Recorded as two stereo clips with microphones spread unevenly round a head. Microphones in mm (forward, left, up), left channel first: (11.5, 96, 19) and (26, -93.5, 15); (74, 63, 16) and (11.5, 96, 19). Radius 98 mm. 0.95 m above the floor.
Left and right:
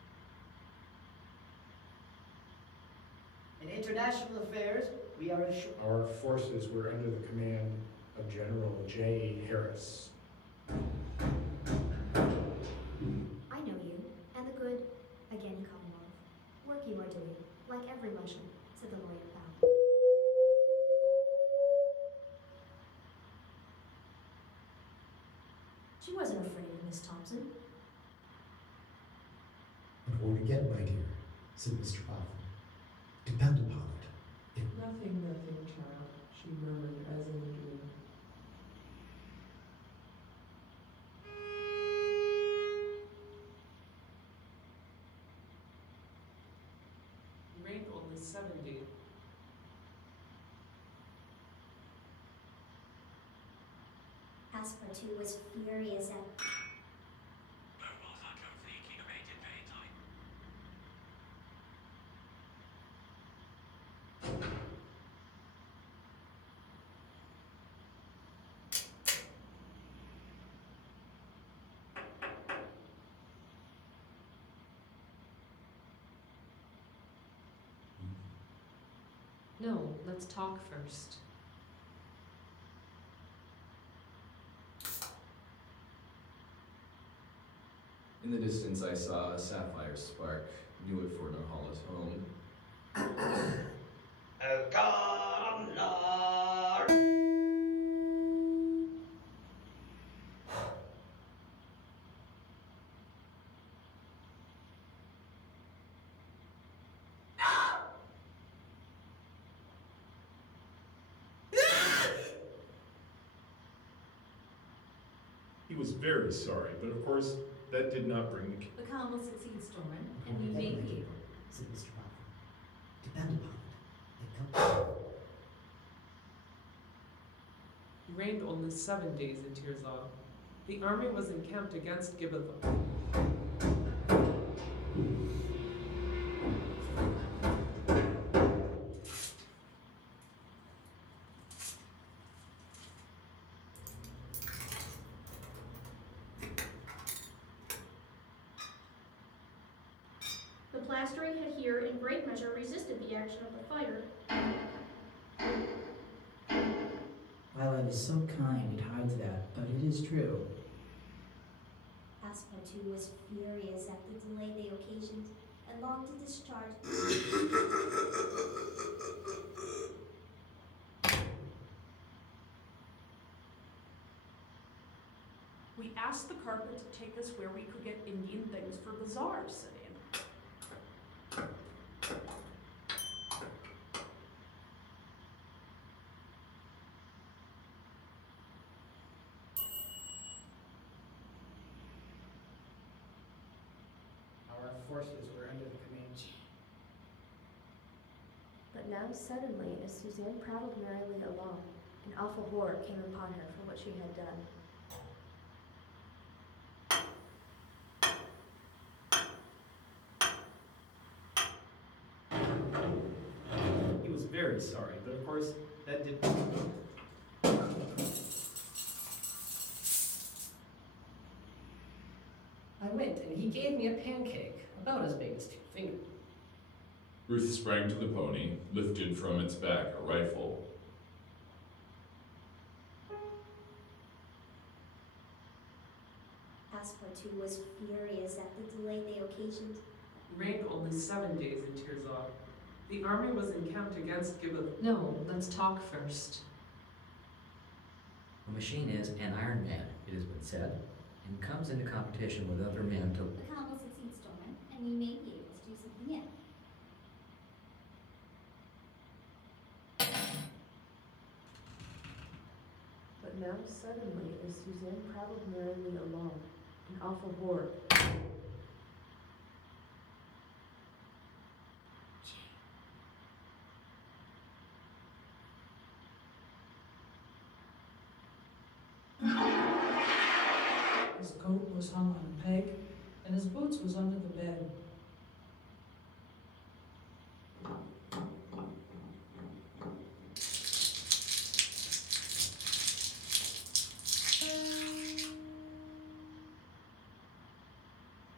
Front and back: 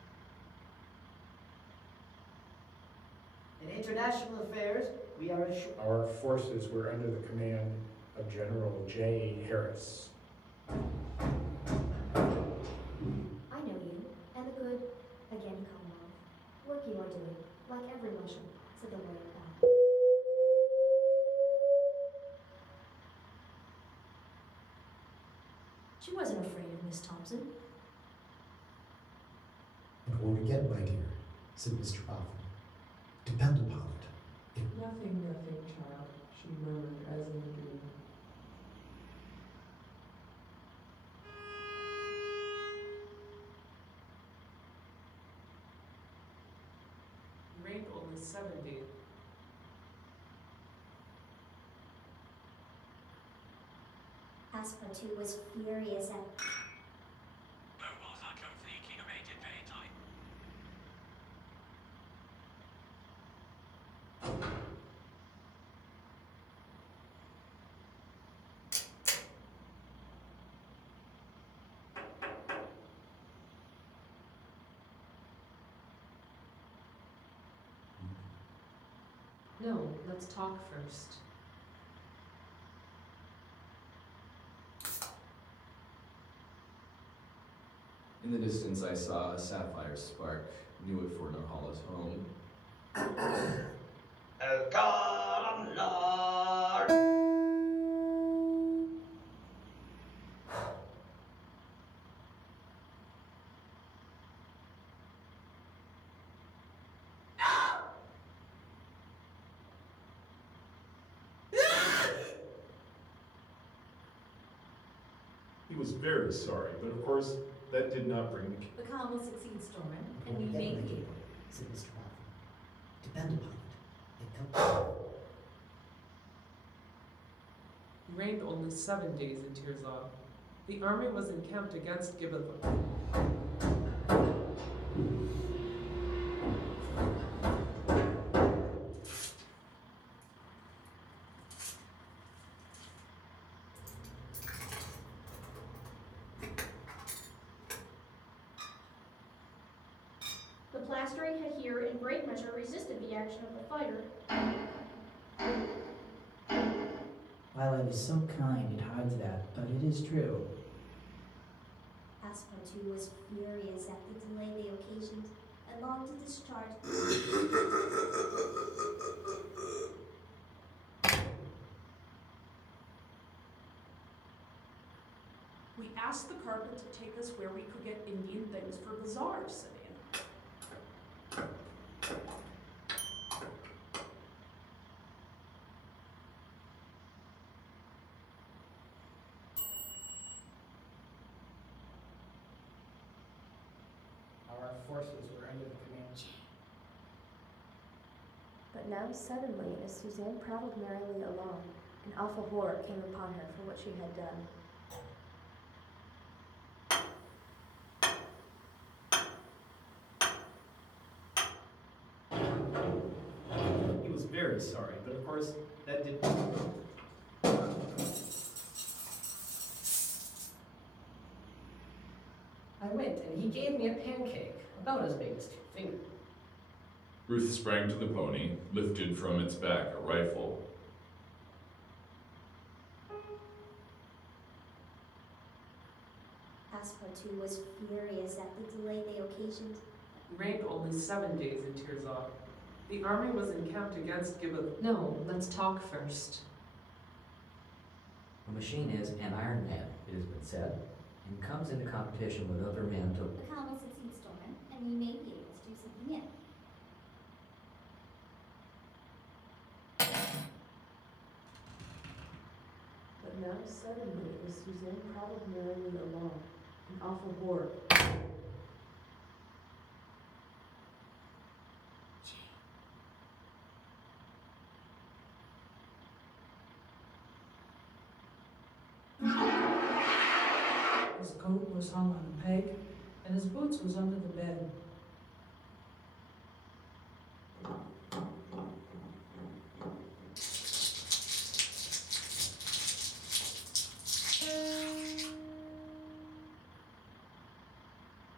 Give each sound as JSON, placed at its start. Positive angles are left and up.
{"t": 3.6, "sound": "a man speaking", "azimuth_deg": 0, "distance_m": 0.9}
{"t": 5.8, "sound": "a man speaking", "azimuth_deg": 100, "distance_m": 1.2}
{"t": 10.7, "sound": "hammering", "azimuth_deg": -105, "distance_m": 0.7}
{"t": 13.5, "sound": "a woman speaking", "azimuth_deg": -65, "distance_m": 0.7}
{"t": 19.6, "sound": "an alarm", "azimuth_deg": -175, "distance_m": 0.6}
{"t": 26.0, "sound": "a woman speaking", "azimuth_deg": 35, "distance_m": 0.8}
{"t": 30.1, "sound": "a man speaking", "azimuth_deg": 50, "distance_m": 1.4}
{"t": 34.7, "sound": "a woman speaking", "azimuth_deg": -25, "distance_m": 1.3}
{"t": 41.2, "sound": "a violin", "azimuth_deg": 100, "distance_m": 1.6}
{"t": 47.5, "sound": "a woman speaking", "azimuth_deg": 125, "distance_m": 0.9}
{"t": 54.5, "sound": "a woman speaking", "azimuth_deg": 135, "distance_m": 1.2}
{"t": 56.4, "sound": "a rattle", "azimuth_deg": 20, "distance_m": 1.4}
{"t": 57.8, "sound": "whispering", "azimuth_deg": 50, "distance_m": 0.7}
{"t": 64.2, "sound": "a whoosh", "azimuth_deg": 90, "distance_m": 1.7}
{"t": 68.7, "sound": "a camera shutter", "azimuth_deg": 15, "distance_m": 0.7}
{"t": 72.0, "sound": "knocking", "azimuth_deg": 15, "distance_m": 1.0}
{"t": 78.0, "sound": "breathing", "azimuth_deg": -80, "distance_m": 0.7}
{"t": 79.6, "sound": "a woman speaking", "azimuth_deg": -175, "distance_m": 0.6}
{"t": 84.8, "sound": "a pop", "azimuth_deg": 35, "distance_m": 0.8}
{"t": 88.2, "sound": "a man speaking", "azimuth_deg": -20, "distance_m": 1.1}
{"t": 92.9, "sound": "throat clearing", "azimuth_deg": 25, "distance_m": 2.0}
{"t": 94.4, "sound": "singing", "azimuth_deg": 50, "distance_m": 1.6}
{"t": 96.9, "sound": "a guitar", "azimuth_deg": -130, "distance_m": 0.6}
{"t": 100.5, "sound": "breathing", "azimuth_deg": -65, "distance_m": 0.5}
{"t": 107.4, "sound": "a scream", "azimuth_deg": -145, "distance_m": 0.8}
{"t": 111.5, "sound": "a scream", "azimuth_deg": -160, "distance_m": 0.6}
{"t": 115.7, "sound": "a man speaking", "azimuth_deg": -40, "distance_m": 0.9}
{"t": 118.8, "sound": "a woman speaking", "azimuth_deg": 30, "distance_m": 1.7}
{"t": 120.2, "sound": "a man speaking", "azimuth_deg": 45, "distance_m": 1.1}
{"t": 124.5, "sound": "breathing", "azimuth_deg": 160, "distance_m": 0.6}
{"t": 128.1, "sound": "a woman speaking", "azimuth_deg": 155, "distance_m": 0.5}
{"t": 132.6, "sound": "hammering", "azimuth_deg": -40, "distance_m": 1.3}
{"t": 138.9, "sound": "tearing paper", "azimuth_deg": 0, "distance_m": 1.6}
{"t": 143.8, "sound": "a dropped coin", "azimuth_deg": -110, "distance_m": 0.5}
{"t": 148.6, "sound": "a clink", "azimuth_deg": 165, "distance_m": 0.8}
{"t": 150.7, "sound": "a woman speaking", "azimuth_deg": -65, "distance_m": 0.5}
{"t": 154.3, "sound": "ticking", "azimuth_deg": 15, "distance_m": 1.9}
{"t": 157.5, "sound": "a man speaking", "azimuth_deg": -50, "distance_m": 1.1}
{"t": 162.2, "sound": "a woman speaking", "azimuth_deg": -25, "distance_m": 0.7}
{"t": 166.8, "sound": "laughter", "azimuth_deg": 5, "distance_m": 1.9}
{"t": 171.0, "sound": "a door slam", "azimuth_deg": 20, "distance_m": 0.6}
{"t": 175.8, "sound": "a woman speaking", "azimuth_deg": 170, "distance_m": 0.5}
{"t": 180.1, "sound": "chopping", "azimuth_deg": 160, "distance_m": 1.0}
{"t": 183.0, "sound": "a bell", "azimuth_deg": 65, "distance_m": 1.2}
{"t": 189.6, "sound": "a chime", "azimuth_deg": -65, "distance_m": 0.9}
{"t": 194.5, "sound": "a man speaking", "azimuth_deg": 125, "distance_m": 1.1}
{"t": 196.1, "sound": "whispering", "azimuth_deg": 55, "distance_m": 1.0}
{"t": 198.7, "sound": "a woman speaking", "azimuth_deg": 105, "distance_m": 0.7}
{"t": 204.9, "sound": "a clunk", "azimuth_deg": -45, "distance_m": 0.8}
{"t": 206.9, "sound": "hammering", "azimuth_deg": -15, "distance_m": 1.2}
{"t": 212.3, "sound": "a sliding door", "azimuth_deg": -55, "distance_m": 0.8}
{"t": 214.0, "sound": "a man speaking", "azimuth_deg": -20, "distance_m": 0.9}
{"t": 216.2, "sound": "a thud", "azimuth_deg": -45, "distance_m": 1.2}
{"t": 218.0, "sound": "a dropped coin", "azimuth_deg": -170, "distance_m": 0.8}
{"t": 222.8, "sound": "a man speaking", "azimuth_deg": -95, "distance_m": 0.7}
{"t": 227.3, "sound": "a man speaking", "azimuth_deg": 35, "distance_m": 1.0}
{"t": 233.1, "sound": "a piano", "azimuth_deg": -125, "distance_m": 0.6}
{"t": 236.7, "sound": "a woman speaking", "azimuth_deg": 145, "distance_m": 1.0}
{"t": 240.3, "sound": "a woman speaking", "azimuth_deg": 90, "distance_m": 1.8}
{"t": 244.8, "sound": "a woman speaking", "azimuth_deg": 100, "distance_m": 1.4}
{"t": 248.5, "sound": "a man speaking", "azimuth_deg": -75, "distance_m": 0.6}
{"t": 253.4, "sound": "a woman speaking", "azimuth_deg": 160, "distance_m": 1.0}
{"t": 260.0, "sound": "cutlery clinking", "azimuth_deg": 25, "distance_m": 0.6}
{"t": 261.5, "sound": "a squeak", "azimuth_deg": 120, "distance_m": 1.3}
{"t": 263.2, "sound": "a woman speaking", "azimuth_deg": -165, "distance_m": 0.5}
{"t": 267.9, "sound": "a door slam", "azimuth_deg": 75, "distance_m": 0.6}
{"t": 272.2, "sound": "whispering", "azimuth_deg": 15, "distance_m": 1.0}
{"t": 279.2, "sound": "a toilet flushing", "azimuth_deg": 25, "distance_m": 2.0}
{"t": 281.1, "sound": "a woman speaking", "azimuth_deg": 30, "distance_m": 1.8}
{"t": 287.6, "sound": "tapping", "azimuth_deg": 55, "distance_m": 1.6}
{"t": 290.4, "sound": "crumpling", "azimuth_deg": -60, "distance_m": 0.7}
{"t": 294.4, "sound": "a guitar", "azimuth_deg": 125, "distance_m": 0.5}